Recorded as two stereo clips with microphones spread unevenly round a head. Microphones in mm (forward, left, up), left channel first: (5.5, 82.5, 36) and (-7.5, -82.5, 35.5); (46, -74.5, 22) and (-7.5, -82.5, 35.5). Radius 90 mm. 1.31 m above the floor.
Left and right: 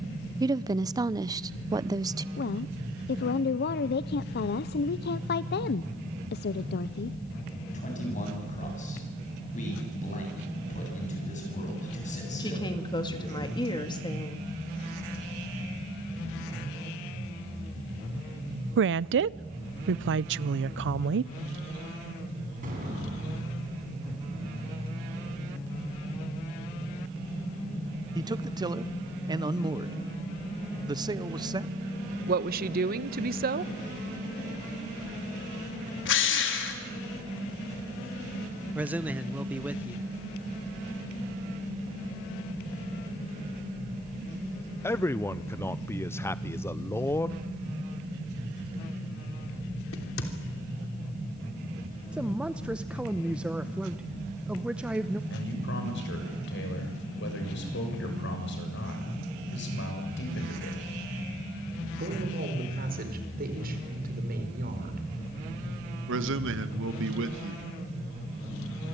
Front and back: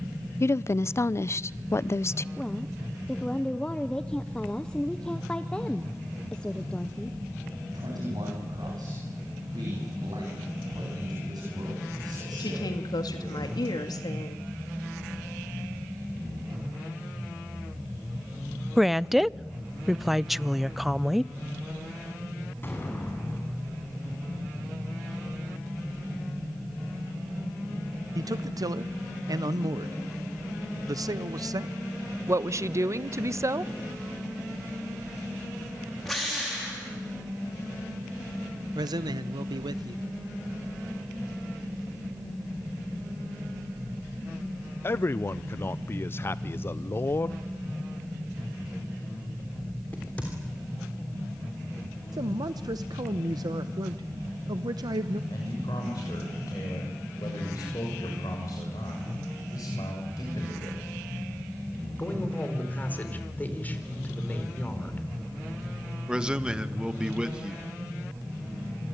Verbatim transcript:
You'd have been astonished what those two... Well, if we're underwater, they can't fight us, and we can't fight them, asserted Dorothy. Captain Marvel Cross, we blank put into this world. She came closer to my ears, saying, "Granted," replied Julia calmly. He took the tiller and unmoored. The sail was set. What was she doing to be so? Razuman will be with you. Everyone cannot be as happy as a lord. Some monstrous calumnies are afloat, of which I have no... You promised her, Taylor, whether you spoke your promise or not. He smiled deep into it. Going along the passage, they issued into the main yard. Razuman will be with you.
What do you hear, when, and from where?
0.4 s a woman speaking: 25° right, 0.6 m
2.4 s a woman speaking: 75° left, 0.6 m
7.7 s a man speaking: 135° left, 9 m
12.4 s a woman speaking: 20° left, 1.9 m
18.8 s a woman speaking: 80° right, 0.5 m
22.6 s an explosion: 50° right, 7 m
28.1 s a man speaking: 160° right, 0.9 m
32.3 s a woman speaking: 135° right, 0.9 m
36.0 s a drill: 95° left, 3 m
38.8 s a man speaking: 175° right, 0.9 m
44.8 s a man speaking: 10° left, 0.5 m
49.9 s a crack: 90° left, 3 m
52.1 s a man speaking: straight behind, 0.6 m
55.3 s a man speaking: 60° left, 7 m
62.0 s a man speaking: 55° right, 4.5 m
66.1 s a man speaking: 95° right, 1.7 m